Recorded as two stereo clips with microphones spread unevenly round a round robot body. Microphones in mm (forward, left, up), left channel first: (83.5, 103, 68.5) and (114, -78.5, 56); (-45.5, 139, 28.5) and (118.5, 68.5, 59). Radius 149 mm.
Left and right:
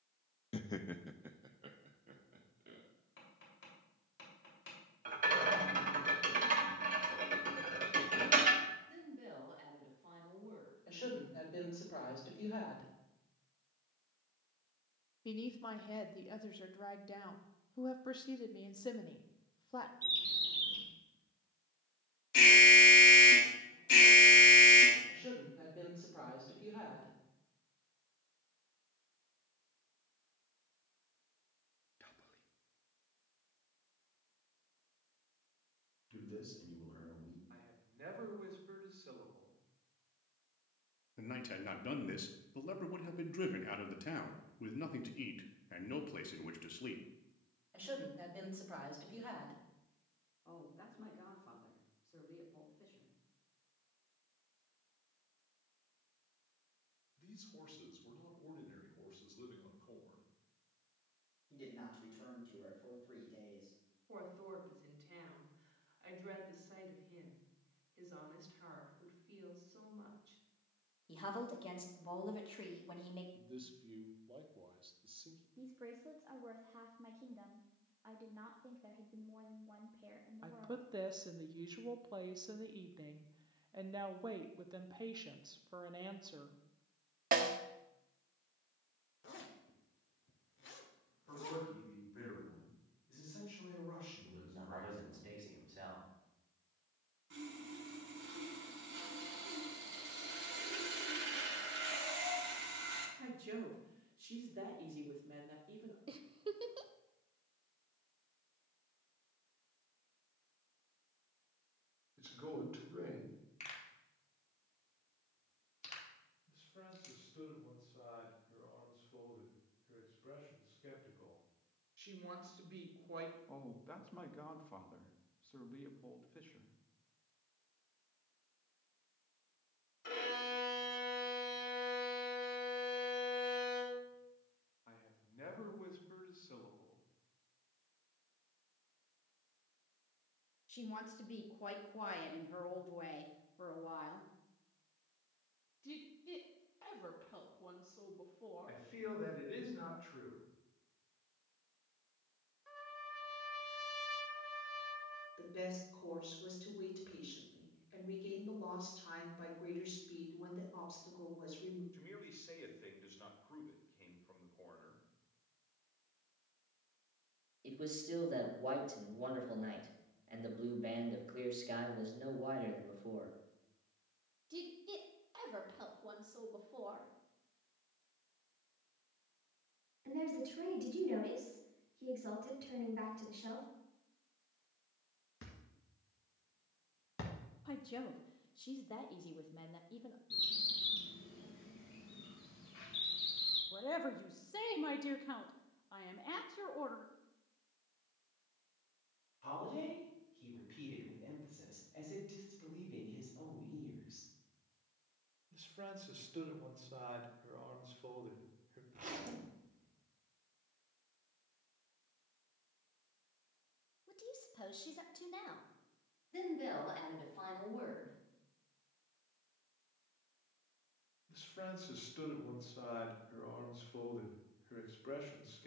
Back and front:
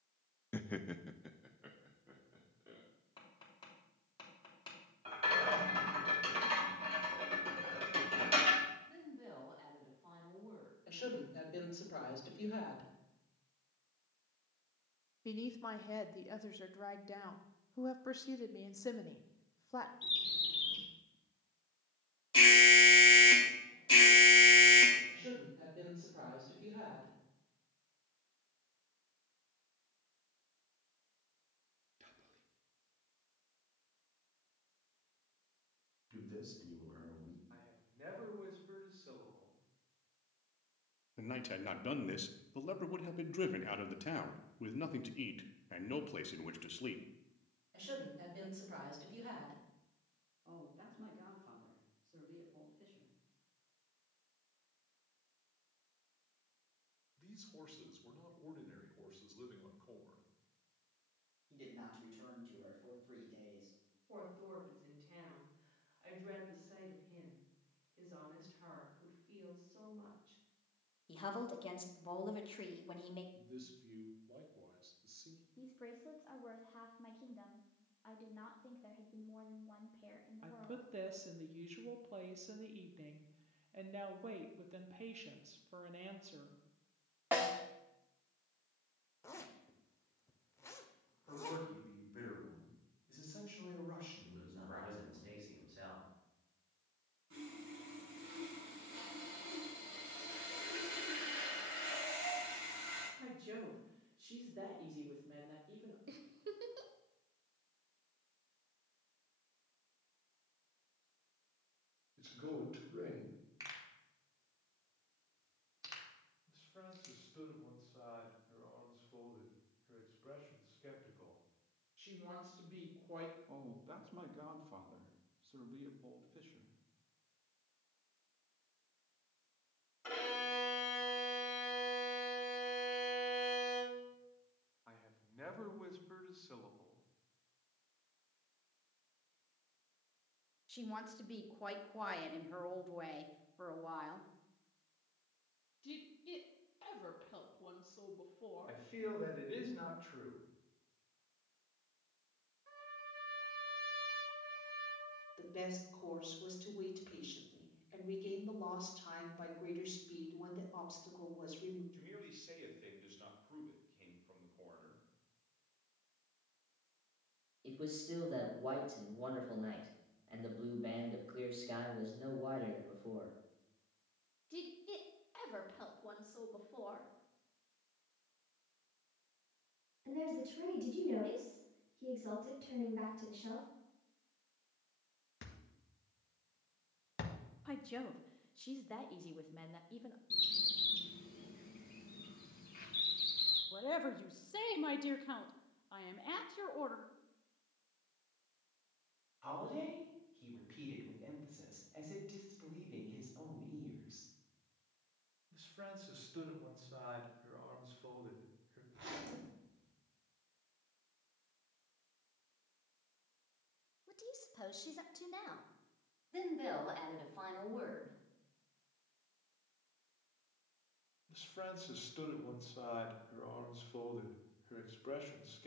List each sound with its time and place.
0.5 s laughter: 115° left, 0.6 m; by 2.8 s 105° right, 1.1 m
3.2 s tapping: 90° left, 3.5 m
5.0 s a rattle: 85° right, 1.0 m
8.9 s a woman speaking: 95° right, 1.5 m
10.9 s a woman speaking: 145° left, 3 m
15.2 s a woman speaking: 145° left, 0.6 m
20.0 s a bird: 145° right, 1.2 m
22.3 s an alarm: 100° left, 2.5 m
25.1 s a woman speaking: 15° left, 2 m
32.0 s whispering: 20° left, 1.2 m
36.1 s a man speaking: 45° left, 5 m
37.5 s a man speaking: 70° right, 1.9 m
41.2 s a man speaking: 130° left, 0.8 m
47.7 s a woman speaking: straight ahead, 3 m
50.5 s a man speaking: 25° left, 3 m
57.2 s a man speaking: 70° left, 3 m
61.5 s a man speaking: 35° left, 3.5 m
64.1 s a woman speaking: 75° right, 2.0 m
71.1 s a woman speaking: 150° left, 1.2 m
73.3 s a man speaking: 35° right, 1.2 m
75.6 s a woman speaking: 140° right, 0.8 m
80.4 s a woman speaking: 50° right, 0.6 m
87.3 s a snare drum: 110° right, 0.7 m
89.2 s a zipper: 80° left, 1.1 m
91.3 s a man speaking: 120° left, 3 m
94.2 s a man speaking: 40° right, 3.5 m
97.3 s sawing: 65° right, 2 m
103.2 s a woman speaking: 60° right, 2 m
106.1 s a giggle: 15° right, 0.6 m
112.2 s a man speaking: 5° right, 5 m
113.6 s a pop: 50° left, 2 m
116.5 s a man speaking: 70° left, 4.5 m
122.0 s a woman speaking: 85° right, 1.5 m
123.5 s a man speaking: 15° left, 1.2 m
130.0 s a violin: 75° left, 3.5 m
134.9 s a man speaking: 75° left, 1.4 m
140.7 s a woman speaking: 80° left, 1.0 m
145.8 s a woman speaking: 175° left, 0.9 m
148.7 s a man speaking: 105° left, 2 m
152.7 s a trumpet: 5° left, 1.4 m
155.4 s a woman speaking: 120° left, 3 m
161.9 s a man speaking: 25° left, 2.5 m
167.6 s a man speaking: 85° right, 1.6 m
174.5 s a woman speaking: 135° right, 1.1 m
180.1 s a woman speaking: 65° right, 3 m
185.4 s a thud: 135° left, 1.2 m
187.7 s a woman speaking: 115° left, 0.6 m
190.3 s a bird: 115° left, 2.5 m
193.7 s a woman speaking: 160° left, 0.6 m
199.4 s a woman speaking: 60° left, 3 m
205.5 s a man speaking: 35° right, 1.5 m
208.9 s a zipper: 40° right, 1.3 m
214.1 s a woman speaking: 150° left, 0.8 m
216.3 s a woman speaking: 60° left, 4 m
221.3 s a man speaking: 115° left, 1.8 m